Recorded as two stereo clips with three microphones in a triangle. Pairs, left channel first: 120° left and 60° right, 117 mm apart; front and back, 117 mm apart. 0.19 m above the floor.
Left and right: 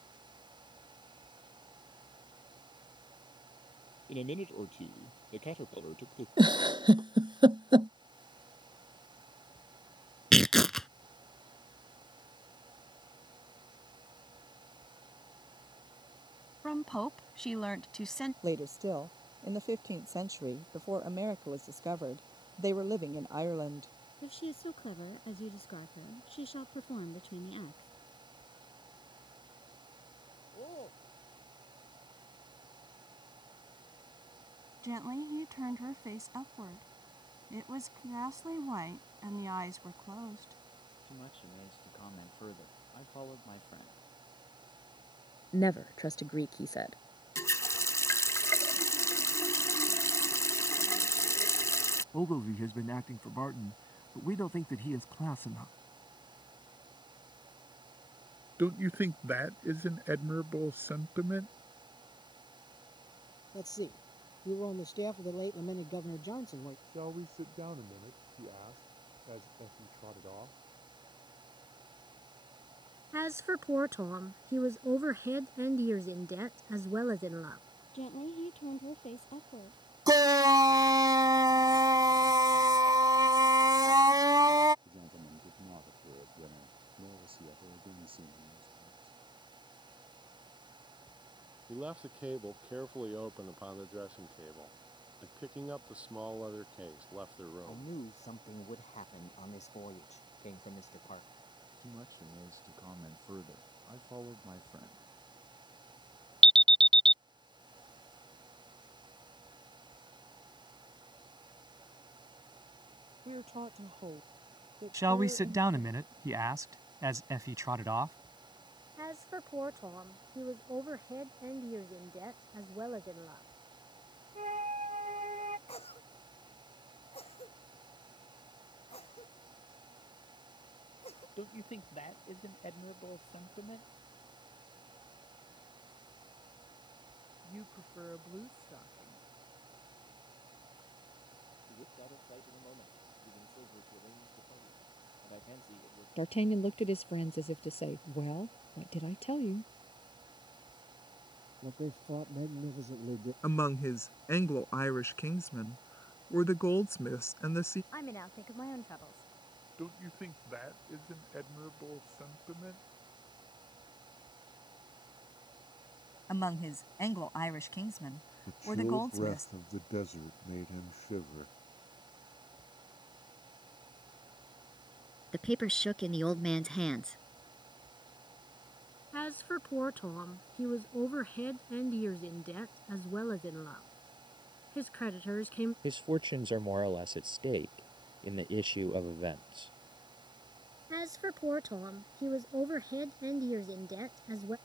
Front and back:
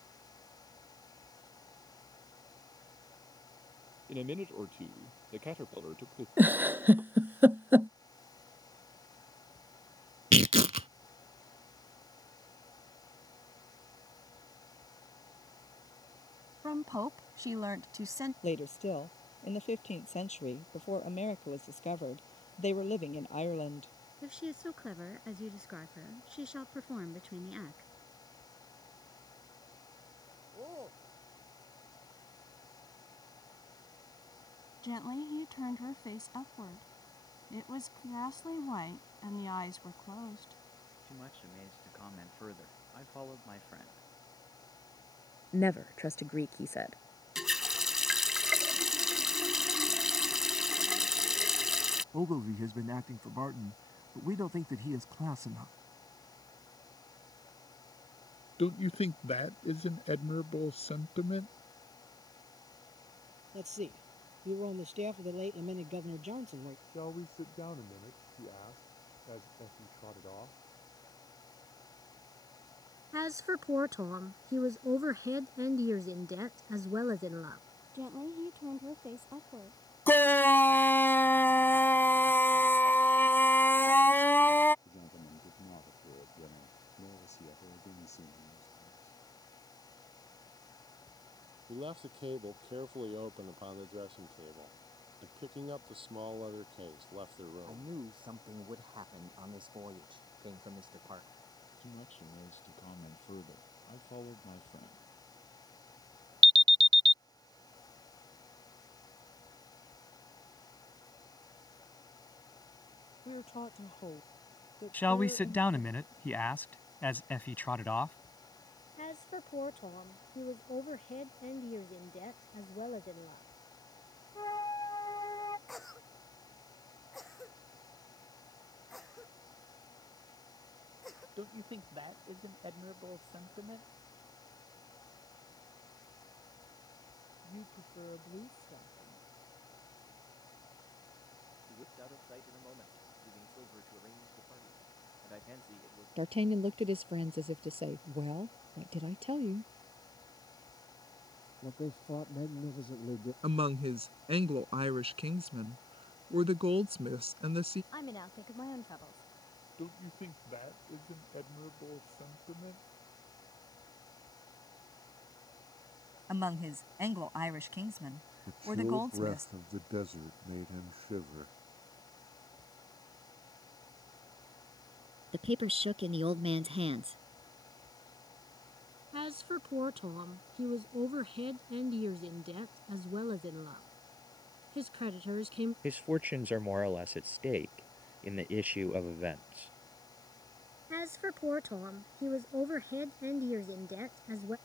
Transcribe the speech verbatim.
In a minute or two, the caterpillar took the... From Pope, she learned to send... Later still, in the fifteenth century, before America was discovered, they were living in Ireland. If she is so clever, as you describe her, she shall perform between the acts. Oh. Gently he turned her face upward. It was ghastly white, and the eyes were closed. Too much amazed to comment further. I followed my friend. Never trust a Greek, he said. Ogilvy has been acting for Barton, but we don't think that he is class enough. Don't you think that is an admirable sentiment? Let's see. You were on the staff of the late lamented Governor Johnson. Like, shall we sit down a minute? He asked, as Effie trotted off. As for poor Tom, he was over head and ears in debt as well as in love. Gently he turned her face upward. The gentleman did not appear at dinner, nor was he ever again seen in those parts. He left the cable carefully open upon the dressing table, and picking up the small leather case, left the room. I knew something would happen on this voyage, came from Mister Parker. Too much amazed to comment further. I followed my friend. We are taught to hope. Shall we sit down a minute? He asked, as Effie trotted off. As for poor Tom, he was over head and ears in debt as well as in love. Don't you think that is an admirable sentiment? You prefer a blue stocking. He whipped out of sight in a moment, leaving Silver to arrange the party. And I fancy it was... D'Artagnan looked at his friends as if to say, well, what did I tell you? But they fought magnificently good. Among his Anglo-Irish kinsmen were the goldsmiths and the sea... I may now think of my own troubles. Don't you think that is an admirable sentiment? Among his Anglo-Irish kinsmen were the goldsmiths. The chill breath of the desert made him shiver. The paper shook in the old man's hands. As for poor Tom, he was over head and ears in debt as well as in love. His creditors came... His fortunes are more or less at stake in the issue of events. As for poor Tom, he was over head and ears in debt as well.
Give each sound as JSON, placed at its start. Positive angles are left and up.
{"t": 4.1, "sound": "a man speaking", "azimuth_deg": 105}
{"t": 6.4, "sound": "a giggle", "azimuth_deg": -105}
{"t": 10.3, "sound": "tearing paper", "azimuth_deg": -155}
{"t": 16.6, "sound": "a woman speaking", "azimuth_deg": -160}
{"t": 18.4, "sound": "a woman speaking", "azimuth_deg": 0}
{"t": 24.2, "sound": "a woman speaking", "azimuth_deg": 100}
{"t": 30.5, "sound": "a man speaking", "azimuth_deg": 115}
{"t": 34.8, "sound": "a woman speaking", "azimuth_deg": -20}
{"t": 41.0, "sound": "a man speaking", "azimuth_deg": 80}
{"t": 45.5, "sound": "a woman speaking", "azimuth_deg": 65}
{"t": 47.4, "sound": "a running tap", "azimuth_deg": 100}
{"t": 52.1, "sound": "a man speaking", "azimuth_deg": 165}
{"t": 58.6, "sound": "a man speaking", "azimuth_deg": 10}
{"t": 63.5, "sound": "a man speaking", "azimuth_deg": 175}
{"t": 66.9, "sound": "a man speaking", "azimuth_deg": -30}
{"t": 73.1, "sound": "a woman speaking", "azimuth_deg": -120}
{"t": 77.9, "sound": "a woman speaking", "azimuth_deg": 110}
{"t": 80.1, "sound": "a shout", "azimuth_deg": -55}
{"t": 84.8, "sound": "a man speaking", "azimuth_deg": -20}
{"t": 91.7, "sound": "a man speaking", "azimuth_deg": -140}
{"t": 97.7, "sound": "a man speaking", "azimuth_deg": 135}
{"t": 101.8, "sound": "a man speaking", "azimuth_deg": 5}
{"t": 106.4, "sound": "an alarm", "azimuth_deg": -160}
{"t": 113.2, "sound": "a woman speaking", "azimuth_deg": -35}
{"t": 114.9, "sound": "a man speaking", "azimuth_deg": -55}
{"t": 119.0, "sound": "a woman speaking", "azimuth_deg": 5}
{"t": 124.3, "sound": "a flute", "azimuth_deg": -55}
{"t": 125.7, "sound": "a cough", "azimuth_deg": 90}
{"t": 131.4, "sound": "a man speaking", "azimuth_deg": 135}
{"t": 137.4, "sound": "a woman speaking", "azimuth_deg": 25}
{"t": 141.7, "sound": "a man speaking", "azimuth_deg": 95}
{"t": 146.2, "sound": "a woman speaking", "azimuth_deg": 145}
{"t": 151.6, "sound": "a man speaking", "azimuth_deg": -45}
{"t": 153.4, "sound": "a woman speaking", "azimuth_deg": -175}
{"t": 157.9, "sound": "a woman speaking", "azimuth_deg": 55}
{"t": 159.8, "sound": "a man speaking", "azimuth_deg": 25}
{"t": 166.3, "sound": "a woman speaking", "azimuth_deg": 145}
{"t": 168.5, "sound": "a man speaking", "azimuth_deg": 145}
{"t": 175.3, "sound": "a woman speaking", "azimuth_deg": -155}
{"t": 179.1, "sound": "a woman speaking", "azimuth_deg": -170}
{"t": 185.8, "sound": "a man speaking", "azimuth_deg": -105}
{"t": 190.9, "sound": "a woman speaking", "azimuth_deg": -115}